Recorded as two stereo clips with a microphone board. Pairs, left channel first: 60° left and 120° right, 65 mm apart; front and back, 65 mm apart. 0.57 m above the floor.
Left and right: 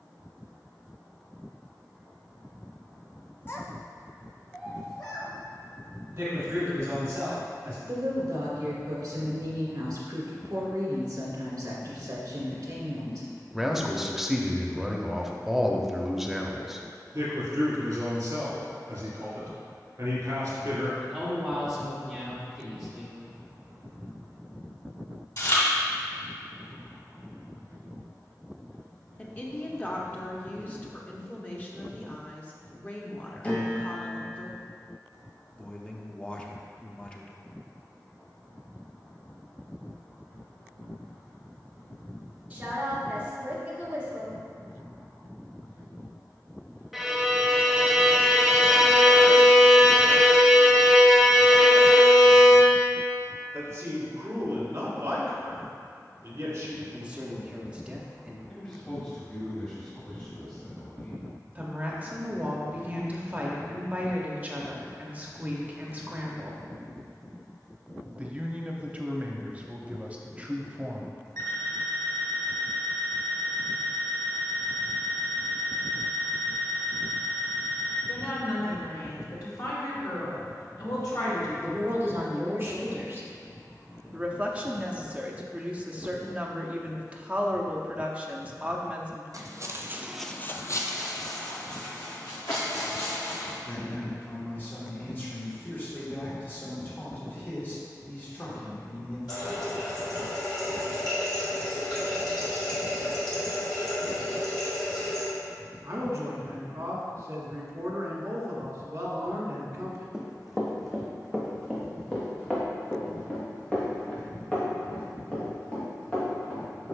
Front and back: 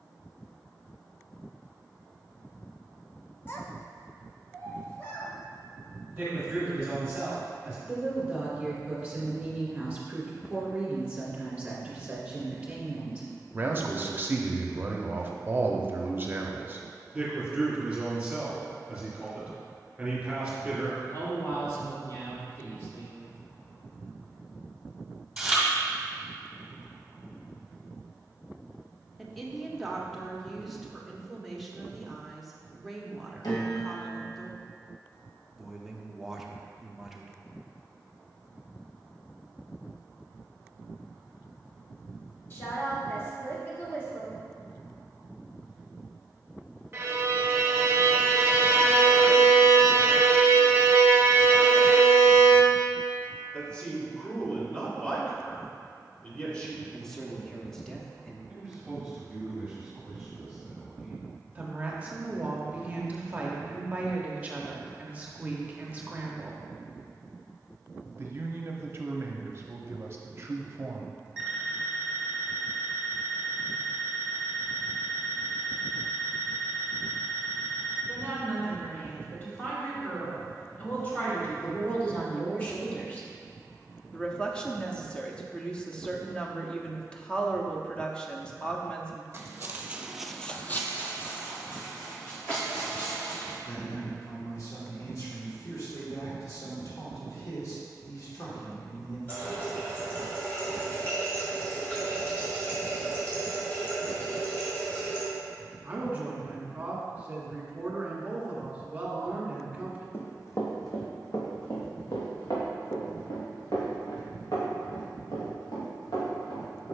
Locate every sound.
3.5 s a child speaking: 30° left, 0.8 m; by 5.3 s 55° left, 2.5 m
6.2 s a man speaking: 110° right, 1.5 m
7.9 s a woman speaking: 105° right, 2 m
13.5 s a man speaking: 155° left, 0.7 m
17.1 s a man speaking: 110° right, 2 m
21.0 s a man speaking: 30° right, 1.9 m
25.4 s chewing: 95° left, 2 m
29.2 s a woman speaking: 95° left, 0.8 m
33.4 s a piano: 10° right, 1.6 m
35.6 s a man speaking: 100° left, 0.6 m
42.5 s a woman speaking: 50° right, 1.6 m
46.9 s a violin: 155° left, 0.6 m
53.5 s a man speaking: 75° right, 1.6 m
56.9 s a man speaking: 65° right, 0.8 m
58.5 s a man speaking: 110° left, 1.3 m
61.5 s a woman speaking: 150° right, 0.7 m
68.2 s a man speaking: straight behind, 0.7 m
71.4 s an alarm clock: 85° left, 2.5 m
78.1 s a woman speaking: 60° left, 2 m
81.6 s a man speaking: 65° right, 1.4 m
84.1 s a woman speaking: 65° right, 0.7 m
89.3 s footsteps: 130° right, 1.1 m; by 93.5 s 55° left, 3.5 m
93.7 s a man speaking: 10° left, 1.4 m
99.3 s a running tap: 60° left, 2.5 m
105.8 s a man speaking: 120° right, 1.4 m
110.1 s running footsteps: 45° right, 1.0 m; by 117.0 s 10° right, 4.5 m